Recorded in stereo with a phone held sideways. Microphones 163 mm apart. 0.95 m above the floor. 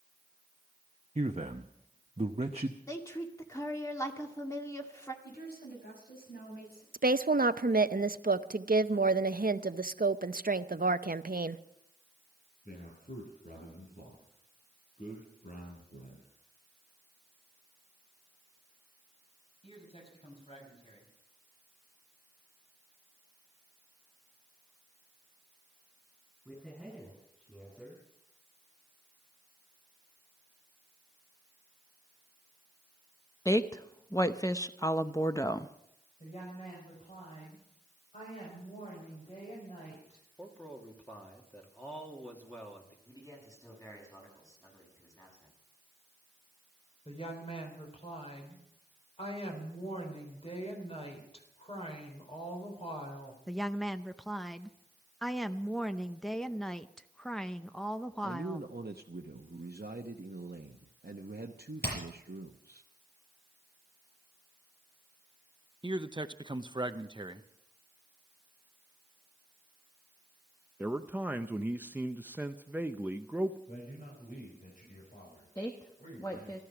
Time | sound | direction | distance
1.1 | a man speaking | 40° right (ahead or behind) | 0.8 m
2.9 | a woman speaking | 20° left (ahead or behind) | 1.8 m
5.2 | a woman speaking | 80° left | 6.5 m
6.9 | a woman speaking | 65° right (ahead or behind) | 0.6 m
12.7 | a man speaking | 60° left (ahead or behind) | 9.5 m
19.6 | a man speaking | 40° left (ahead or behind) | 5.5 m
26.4 | a man speaking | 5° left (ahead or behind) | 7.5 m
33.5 | a woman speaking | 20° left (ahead or behind) | 0.7 m
36.2 | a woman speaking | 45° left (ahead or behind) | 5.5 m
40.4 | a man speaking | 10° left (ahead or behind) | 2 m
43.0 | a man speaking | 20° left (ahead or behind) | 6.5 m
47.0 | a woman speaking | 40° left (ahead or behind) | 4 m
53.5 | a woman speaking | 5° left (ahead or behind) | 0.6 m
58.2 | a man speaking | 75° right (ahead or behind) | 0.8 m
61.8 | hammering | 80° left | 6.5 m
65.8 | a man speaking | 30° right (ahead or behind) | 0.7 m
70.8 | a man speaking | 10° right (ahead or behind) | 0.6 m
73.7 | a man speaking | 60° left (ahead or behind) | 5 m
75.5 | a woman speaking | 25° left (ahead or behind) | 1.3 m